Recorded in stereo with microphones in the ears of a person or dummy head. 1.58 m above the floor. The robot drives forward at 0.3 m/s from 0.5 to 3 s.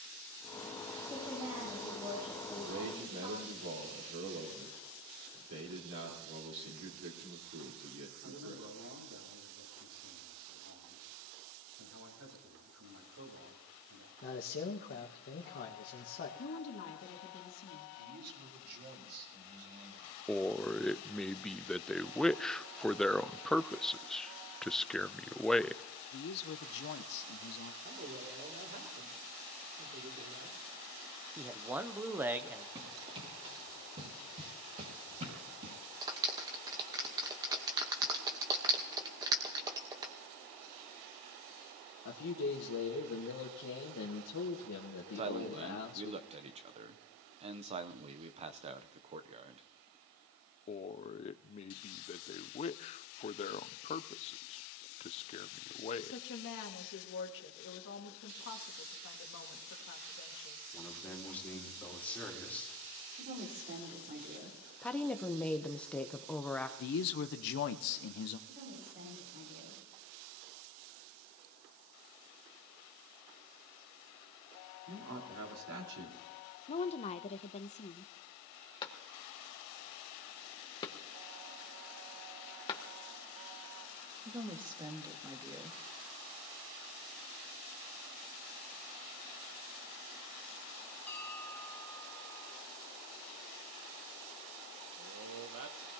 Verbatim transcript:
So for them, the worship The was way actually Meadows fun. evolved with her elopement, they did not follow the same trajectory of crew to yet true Under the forever. rubble, the hose was continuous along. Somehow I hesitated between my crowbar and the Not a sailing craft of any kind was in sight. No one denied that it had been seen. These were the dregs in his name. Or it may be that they wish, for their own purposes, to scare me away. These were the joints in his arm. Oh, yeah, yeah, that happened. That's a good night. He had one blue leg and A few days later, the miller came and told him that the old Silently, house we looked at each other, and silently we passed out of the courtyard. Or it may be that they wish, for their own purposes, to scare me away. Such a man as his lordship, it was almost impossible to find a moment for confidential. One of them was named Belisarius. Don't extend it, my dear. Patty never made the mistake of overacting. These were the joints in his arm. Don't extend it, my dear. You ought to have a statue. No one denied that it had been seen. You don't spend it, my dear.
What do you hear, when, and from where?
1.0 s a woman speaking: 25° right (ahead or behind), 9 m; by 3.5 s 20° right (ahead or behind), 9.5 m
2.5 s a man speaking: 65° right (ahead or behind), 4 m
8.2 s a man speaking: 85° right, 8.5 m
14.2 s a man speaking: 60° left (ahead or behind), 1.5 m
16.4 s a woman speaking: 70° left (ahead or behind), 2.0 m
18.0 s a man speaking: 50° right (ahead or behind), 4.5 m
20.3 s a man speaking: 5° left (ahead or behind), 0.5 m
26.1 s a man speaking: 65° left (ahead or behind), 0.8 m
27.8 s a man speaking: 55° right (ahead or behind), 4.5 m
31.4 s a man speaking: 10° right (ahead or behind), 0.5 m
32.8 s running footsteps: 20° right (ahead or behind), 3.5 m; by 35.7 s 40° right (ahead or behind), 5 m
36.0 s a clap: 20° right (ahead or behind), 1.0 m
42.0 s a man speaking: 65° left (ahead or behind), 1.5 m
45.1 s a man speaking: 35° right (ahead or behind), 0.7 m
50.7 s a man speaking: 40° left (ahead or behind), 0.6 m
56.0 s a woman speaking: 70° left (ahead or behind), 1.8 m
60.7 s a man speaking: 5° left (ahead or behind), 3.5 m
63.2 s a woman speaking: 45° right (ahead or behind), 4 m
64.8 s a woman speaking: 5° left (ahead or behind), 0.8 m
66.8 s a man speaking: 60° left (ahead or behind), 0.8 m
68.5 s a woman speaking: 45° right (ahead or behind), 9 m
74.9 s a man speaking: 80° right, 4 m
76.7 s a woman speaking: 30° left (ahead or behind), 0.7 m
78.8 s a clap: 30° left (ahead or behind), 1.4 m
84.2 s a woman speaking: 15° right (ahead or behind), 1.8 m
91.1 s a bell: 5° left (ahead or behind), 8 m
95.0 s a man speaking: 65° right (ahead or behind), 1.1 m